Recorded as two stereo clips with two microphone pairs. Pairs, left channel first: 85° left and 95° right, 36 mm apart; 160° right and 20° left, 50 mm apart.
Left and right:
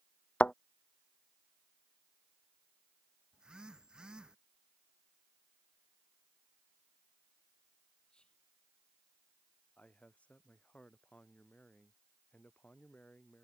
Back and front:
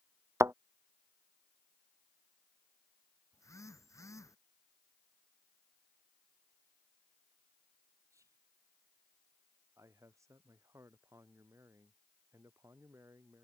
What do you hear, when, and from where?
0.4 s a thud: 30° left
3.3 s a phone buzzing: 160° right
8.1 s whispering: 20° left
9.8 s a man speaking: 35° left